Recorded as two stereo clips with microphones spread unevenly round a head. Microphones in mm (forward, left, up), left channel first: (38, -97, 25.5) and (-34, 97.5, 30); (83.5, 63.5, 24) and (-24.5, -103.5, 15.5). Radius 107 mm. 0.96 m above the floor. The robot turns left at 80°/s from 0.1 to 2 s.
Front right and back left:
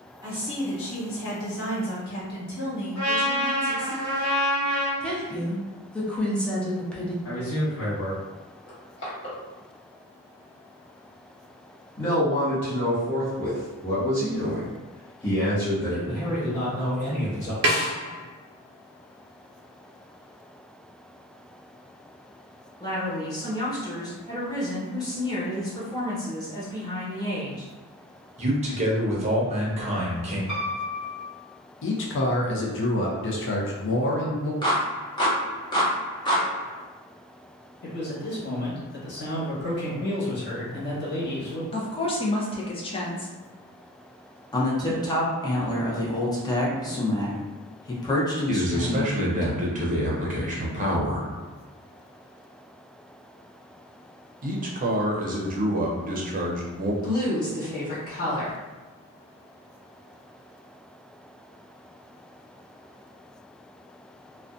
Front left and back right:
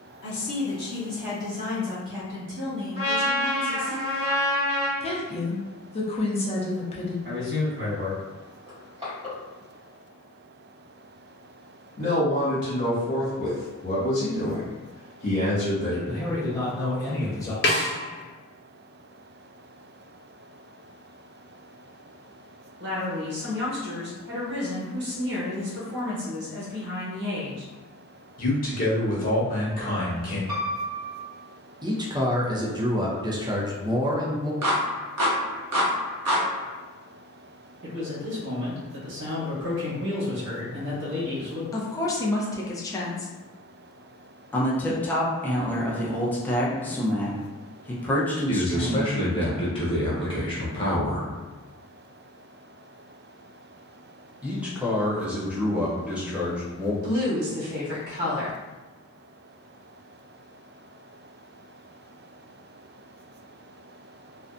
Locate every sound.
0.2 s a woman speaking: 40° left, 1.3 m; by 4.0 s 105° right, 1.3 m
3.0 s a trumpet: 65° right, 1.2 m
5.0 s a woman speaking: 10° left, 0.6 m
7.2 s a man speaking: 90° right, 1.6 m
8.7 s crushing: 70° right, 1.4 m
12.0 s a man speaking: 5° right, 1.5 m
16.1 s a man speaking: 15° right, 1.2 m
17.6 s a snare drum: 85° left, 0.6 m
22.8 s a woman speaking: 140° right, 1.0 m
28.4 s a man speaking: 70° left, 0.8 m
30.5 s a piano: 85° right, 1.6 m
31.8 s a man speaking: 55° right, 0.5 m
34.6 s a clap: 140° right, 0.7 m
37.8 s a man speaking: 105° right, 1.2 m
41.7 s a woman speaking: 15° right, 0.6 m
44.5 s a man speaking: 20° right, 0.6 m
48.5 s a man speaking: 105° left, 0.7 m
54.4 s a man speaking: 155° left, 0.5 m
57.0 s a woman speaking: 110° right, 1.4 m